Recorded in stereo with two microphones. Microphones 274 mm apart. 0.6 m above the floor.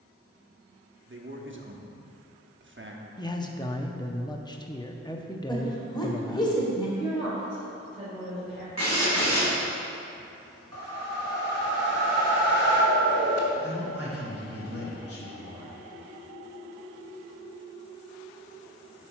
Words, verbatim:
They were his own. A fact. He has dined and lunched here every But day for what the last reason can you not? said one of the characters. I don't like him being late, she remarked.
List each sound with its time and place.
1.1 s a man speaking: 45° right (ahead or behind), 0.9 m
3.2 s a man speaking: 15° left (ahead or behind), 0.5 m
5.5 s a woman speaking: 15° left (ahead or behind), 1.6 m
7.0 s a woman speaking: 25° right (ahead or behind), 2.5 m
8.8 s a drill: 80° left, 3 m
10.7 s a whoosh: 65° right (ahead or behind), 1.4 m
13.6 s a man speaking: 55° left (ahead or behind), 2.5 m